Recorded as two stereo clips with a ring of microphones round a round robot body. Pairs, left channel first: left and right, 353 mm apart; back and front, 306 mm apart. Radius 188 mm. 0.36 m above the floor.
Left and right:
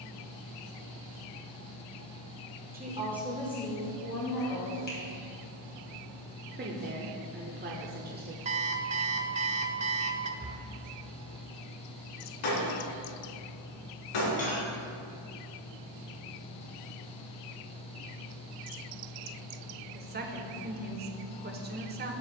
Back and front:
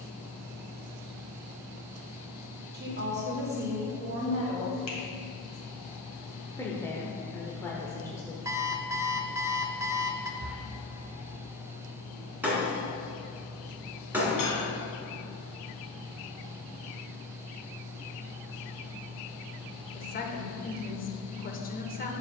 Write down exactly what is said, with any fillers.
She also received four medals. Pretty fair when the flag is interesting. The second is question of sound.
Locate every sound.
2.7 s a woman speaking: 40° right, 1.6 m; by 4.8 s 70° left, 2.5 m
4.9 s a finger snap: 150° left, 2.5 m
6.6 s a woman speaking: 110° right, 0.9 m
8.4 s an alarm clock: 60° right, 0.5 m
10.4 s breathing: 35° right, 0.7 m
12.4 s breaking glass: 85° left, 3 m
14.4 s cutlery clinking: 155° left, 2 m
19.9 s a woman speaking: 135° right, 1.0 m